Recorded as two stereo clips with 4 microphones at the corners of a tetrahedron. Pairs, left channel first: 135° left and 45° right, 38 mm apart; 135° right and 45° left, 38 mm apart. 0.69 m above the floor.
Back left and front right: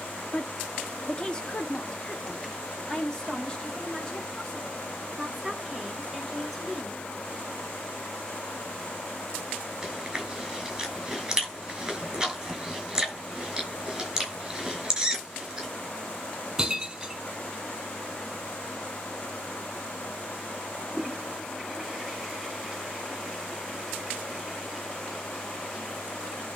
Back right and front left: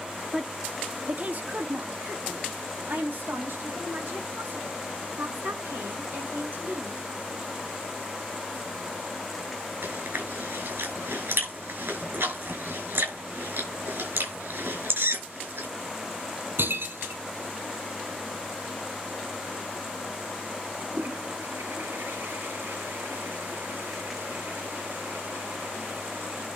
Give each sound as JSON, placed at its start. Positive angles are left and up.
{"t": 0.3, "sound": "a woman speaking", "azimuth_deg": 120, "distance_m": 0.6}
{"t": 5.2, "sound": "a woman speaking", "azimuth_deg": 45, "distance_m": 7.5}
{"t": 9.8, "sound": "chewing", "azimuth_deg": 30, "distance_m": 5.5}
{"t": 16.6, "sound": "breaking glass", "azimuth_deg": 30, "distance_m": 4.5}
{"t": 20.8, "sound": "a toilet flushing", "azimuth_deg": 40, "distance_m": 7.5}